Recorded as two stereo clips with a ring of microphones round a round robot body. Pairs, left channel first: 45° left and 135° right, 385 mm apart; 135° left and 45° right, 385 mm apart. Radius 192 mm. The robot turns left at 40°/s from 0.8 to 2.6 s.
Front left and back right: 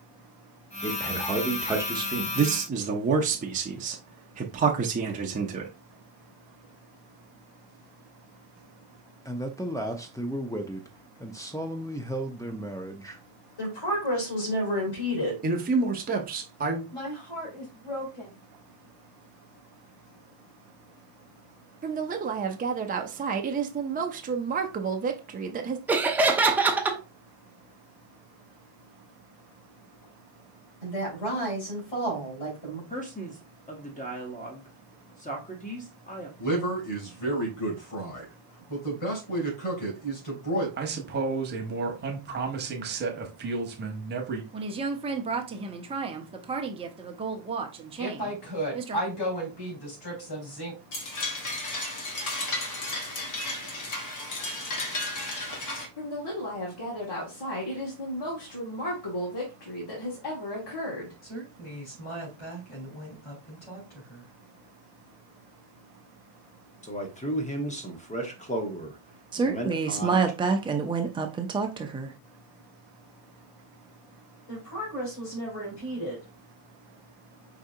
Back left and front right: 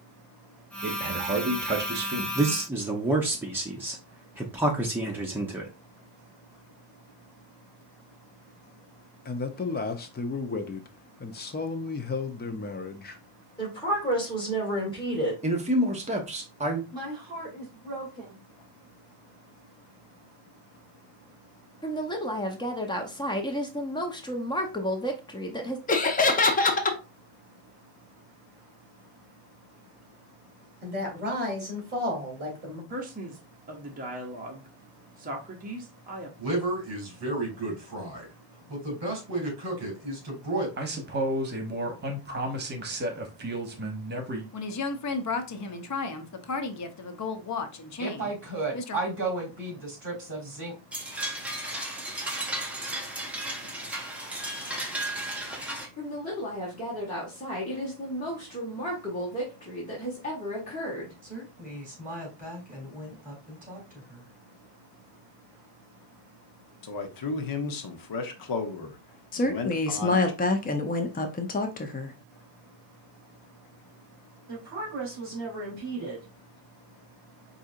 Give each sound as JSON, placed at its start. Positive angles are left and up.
{"t": 0.8, "sound": "a man speaking", "azimuth_deg": -20, "distance_m": 0.9}
{"t": 2.4, "sound": "a man speaking", "azimuth_deg": -110, "distance_m": 0.6}
{"t": 9.2, "sound": "a man speaking", "azimuth_deg": 115, "distance_m": 0.6}
{"t": 13.6, "sound": "a woman speaking", "azimuth_deg": 60, "distance_m": 2.0}
{"t": 15.4, "sound": "a man speaking", "azimuth_deg": -95, "distance_m": 0.9}
{"t": 16.9, "sound": "a woman speaking", "azimuth_deg": 35, "distance_m": 2.5}
{"t": 21.8, "sound": "a woman speaking", "azimuth_deg": -165, "distance_m": 0.6}
{"t": 25.9, "sound": "laughter", "azimuth_deg": 145, "distance_m": 0.6}
{"t": 30.8, "sound": "a woman speaking", "azimuth_deg": 20, "distance_m": 3.0}
{"t": 32.9, "sound": "a man speaking", "azimuth_deg": 0, "distance_m": 1.0}
{"t": 36.4, "sound": "a man speaking", "azimuth_deg": 5, "distance_m": 3.0}
{"t": 40.8, "sound": "a man speaking", "azimuth_deg": -90, "distance_m": 1.1}
{"t": 44.5, "sound": "a woman speaking", "azimuth_deg": 155, "distance_m": 0.8}
{"t": 48.0, "sound": "a woman speaking", "azimuth_deg": 15, "distance_m": 3.5}
{"t": 50.9, "sound": "a chime", "azimuth_deg": 40, "distance_m": 1.0}
{"t": 56.0, "sound": "a woman speaking", "azimuth_deg": 65, "distance_m": 1.4}
{"t": 61.2, "sound": "a woman speaking", "azimuth_deg": 25, "distance_m": 3.5}
{"t": 66.8, "sound": "a man speaking", "azimuth_deg": 115, "distance_m": 1.0}
{"t": 69.3, "sound": "a woman speaking", "azimuth_deg": 165, "distance_m": 0.6}
{"t": 74.5, "sound": "a woman speaking", "azimuth_deg": 0, "distance_m": 2.5}